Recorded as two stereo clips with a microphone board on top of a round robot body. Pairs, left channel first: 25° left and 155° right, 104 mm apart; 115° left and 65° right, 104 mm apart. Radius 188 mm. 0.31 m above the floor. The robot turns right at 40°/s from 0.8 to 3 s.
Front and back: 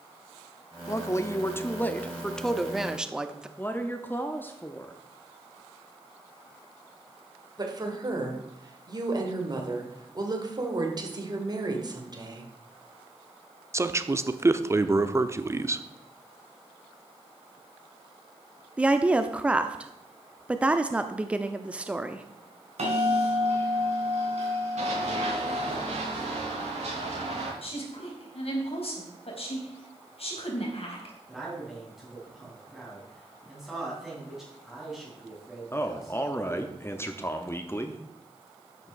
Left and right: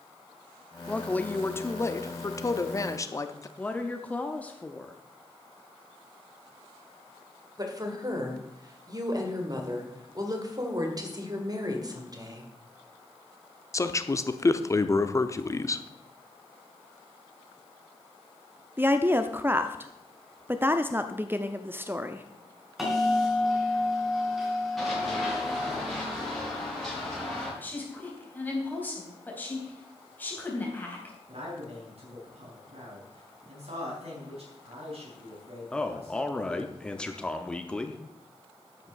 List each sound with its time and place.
0.9 s a woman speaking: 40° left, 1.1 m; by 3.5 s 125° left, 1.1 m
3.6 s a woman speaking: 60° left, 1.2 m
7.6 s a woman speaking: 115° right, 2.5 m
13.7 s a man speaking: 155° left, 1.0 m
18.8 s a woman speaking: 95° right, 1.0 m
22.8 s a bell: 155° right, 3.5 m
24.8 s running footsteps: 160° right, 5.5 m; by 27.5 s 165° right, 7 m
27.6 s a woman speaking: 40° left, 3.5 m
31.3 s a man speaking: 70° right, 4 m
35.7 s a man speaking: 45° left, 1.2 m